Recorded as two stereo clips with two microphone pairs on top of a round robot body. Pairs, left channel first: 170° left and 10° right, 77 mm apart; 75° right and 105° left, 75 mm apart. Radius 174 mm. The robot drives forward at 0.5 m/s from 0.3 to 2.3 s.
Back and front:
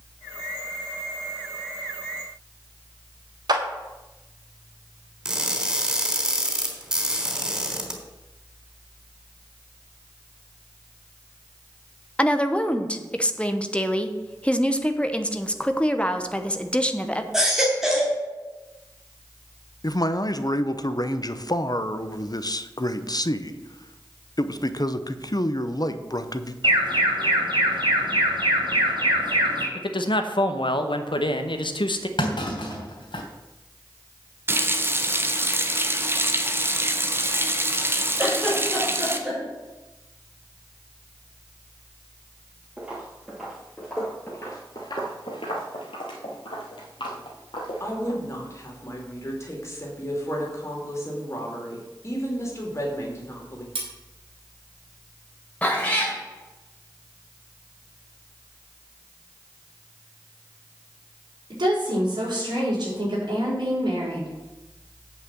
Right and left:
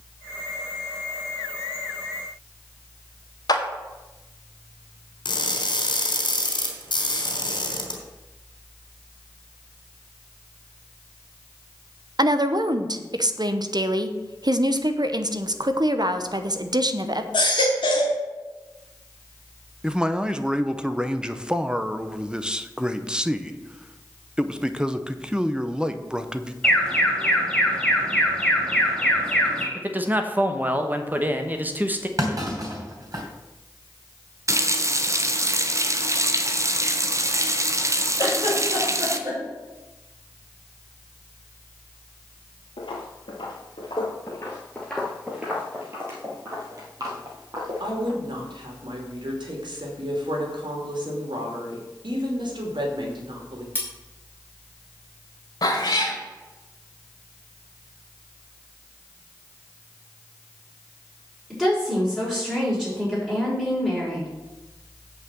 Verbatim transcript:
Another wound, exclaimed Daly, his newspaper instincts quickly aroused by this addition of evidence. If my eyes were able to range afar over this great sea, it was because a peculiar light brought to view. If it does not foam well when put in, it is too sticky. I would not have my reader take Sepia for an accomplice in robbery. Even Mister Redmayne did not believe. It does seem so strange to think of Anne being married.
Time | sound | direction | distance
3.5 | a clap | 40° right | 1.6 m
5.2 | crushing | 90° right | 3.5 m
12.2 | a woman speaking | 100° left | 1.1 m
17.3 | a baby crying | 90° right | 0.9 m
19.8 | a man speaking | 175° right | 0.9 m
26.6 | an alarm | 5° left | 4 m
29.8 | a man speaking | 175° left | 1.0 m
32.2 | a clunk | 150° left | 3 m
34.5 | a running tap | 55° left | 0.6 m
38.2 | a giggle | 65° left | 5 m
42.8 | footsteps | 80° right | 1.5 m
47.8 | a woman speaking | 120° left | 2.5 m
53.8 | cutlery clinking | straight ahead | 2.5 m
55.6 | a cat meowing | 115° right | 1.5 m
61.5 | a woman speaking | 25° left | 5 m